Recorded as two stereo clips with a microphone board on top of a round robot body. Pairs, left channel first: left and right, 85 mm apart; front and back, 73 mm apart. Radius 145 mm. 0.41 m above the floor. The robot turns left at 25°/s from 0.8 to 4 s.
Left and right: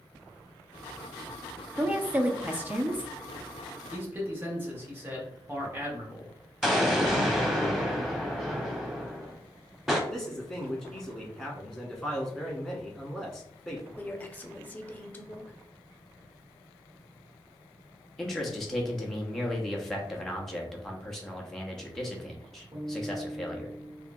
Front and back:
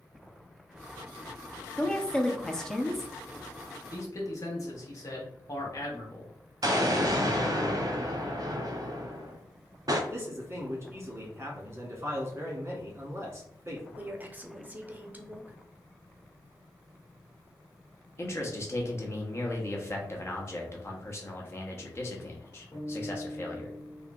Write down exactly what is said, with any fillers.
Don't we have silly questions? These pithy sentences, he said, are admirable. This is a thing which easily happens and defiles very many, unless faithful. Your Excellency deign to look. Interest is taken to mean merely the effect of an object upon personal advantage or disadvantage, success or failure.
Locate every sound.
1.8 s a woman speaking: 50° right, 0.8 m; by 3.1 s 80° right, 0.8 m
3.9 s a man speaking: 30° right, 1.6 m
6.6 s an explosion: 175° right, 1.1 m
10.1 s a man speaking: straight behind, 1.6 m
14.0 s a woman speaking: 135° left, 0.8 m
18.2 s a man speaking: 5° left, 1.1 m
22.7 s a guitar: 70° right, 2.0 m